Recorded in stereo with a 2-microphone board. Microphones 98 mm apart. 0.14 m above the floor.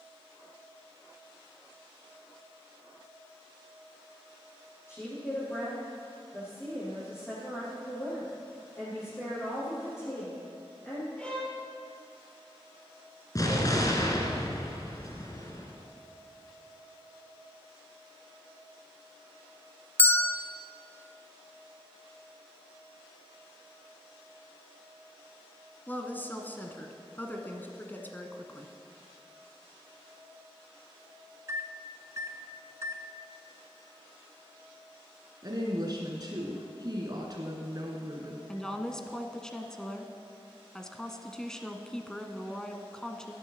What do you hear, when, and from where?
4.9 s a woman speaking: 25° left (ahead or behind), 6 m
11.2 s a violin: 10° left (ahead or behind), 3.5 m
13.3 s an explosion: 35° left (ahead or behind), 2 m
20.0 s a bell: 20° left (ahead or behind), 0.7 m
25.9 s a woman speaking: 20° left (ahead or behind), 1.4 m
31.5 s a microwave: 30° right (ahead or behind), 1.1 m
35.4 s a woman speaking: 40° right (ahead or behind), 2.0 m
38.5 s a woman speaking: 5° left (ahead or behind), 1.2 m